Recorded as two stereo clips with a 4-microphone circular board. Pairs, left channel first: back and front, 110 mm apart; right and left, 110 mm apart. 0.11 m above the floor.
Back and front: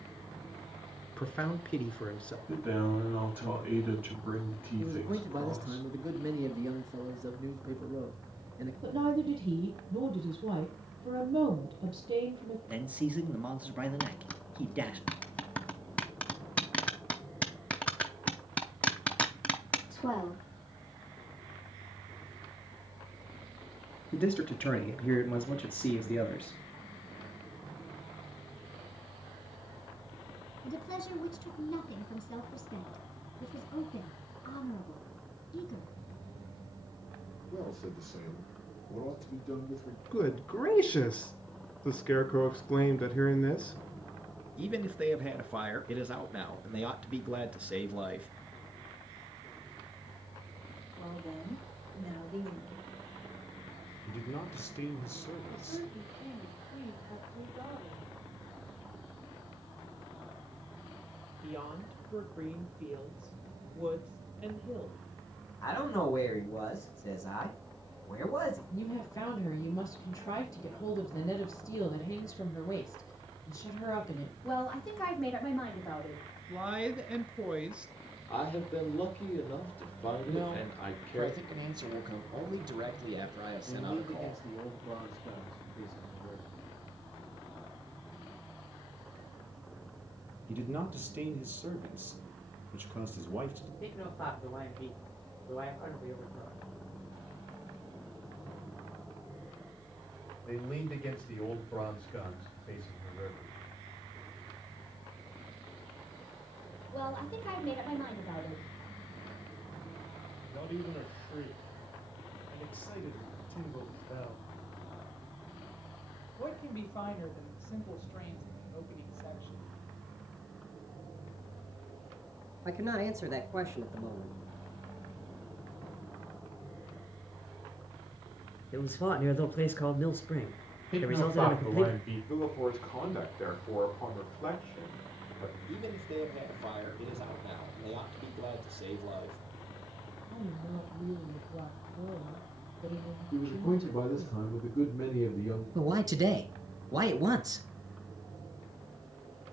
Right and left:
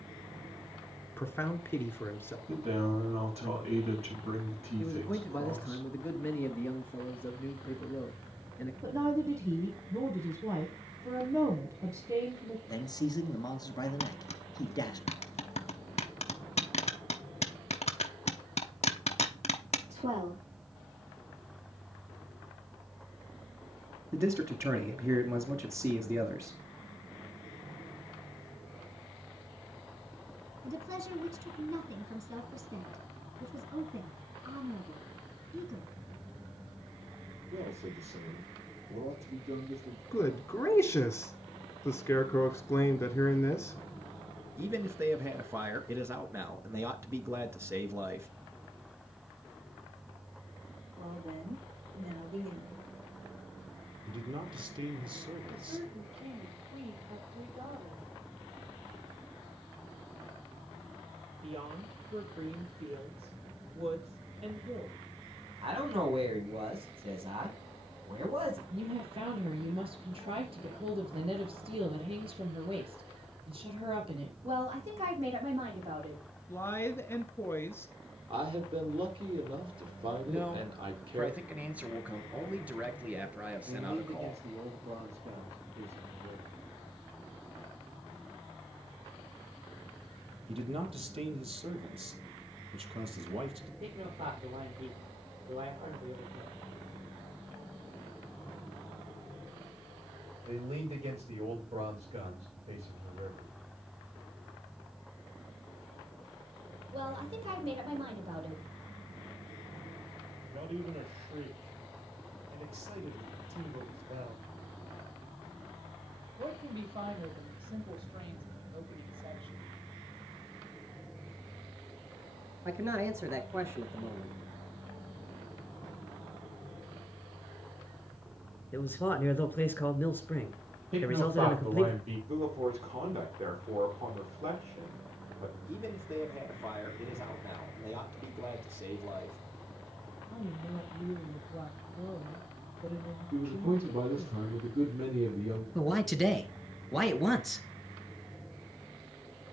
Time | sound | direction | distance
1.2 | a man speaking | 120° right | 1.3 m
2.5 | a man speaking | 75° left | 5.5 m
4.8 | a man speaking | 30° right | 1.9 m
8.8 | a woman speaking | 30° left | 2.5 m
12.7 | a man speaking | 70° right | 1.4 m
14.0 | tapping | 100° right | 0.8 m
19.9 | a woman speaking | 90° left | 6.5 m
24.1 | a man speaking | 115° left | 1.5 m
30.6 | a woman speaking | 135° left | 2.5 m
37.5 | a man speaking | 90° left | 5 m
40.1 | a man speaking | 125° right | 1.3 m
44.6 | a man speaking | 65° left | 1.4 m
51.0 | a woman speaking | 85° left | 6 m
54.1 | a man speaking | 120° left | 2 m
55.5 | a woman speaking | 65° left | 4.5 m
61.4 | a woman speaking | 80° left | 2.5 m
65.6 | a man speaking | 115° left | 5 m
68.7 | a woman speaking | 120° left | 6 m
74.4 | a woman speaking | 95° left | 5.5 m
76.5 | a woman speaking | 65° right | 1.1 m
78.3 | a man speaking | 110° left | 2.5 m
80.3 | a man speaking | 15° left | 1.6 m
83.7 | a man speaking | 90° left | 6 m
90.5 | a man speaking | 70° left | 2.5 m
93.8 | a man speaking | 100° left | 5.5 m
100.5 | a man speaking | 100° left | 8 m
106.9 | a woman speaking | 110° left | 4 m
110.5 | a man speaking | 110° left | 4 m
116.4 | a woman speaking | 115° left | 3 m
122.7 | a man speaking | 40° left | 1.6 m
128.7 | a man speaking | 135° right | 1.3 m
130.9 | a man speaking | 90° left | 5.5 m
132.3 | a man speaking | 100° left | 4.5 m
135.7 | a man speaking | 20° left | 3 m
140.3 | a woman speaking | 20° left | 2.5 m
143.3 | a man speaking | 120° left | 5 m
145.8 | a man speaking | 5° right | 1.5 m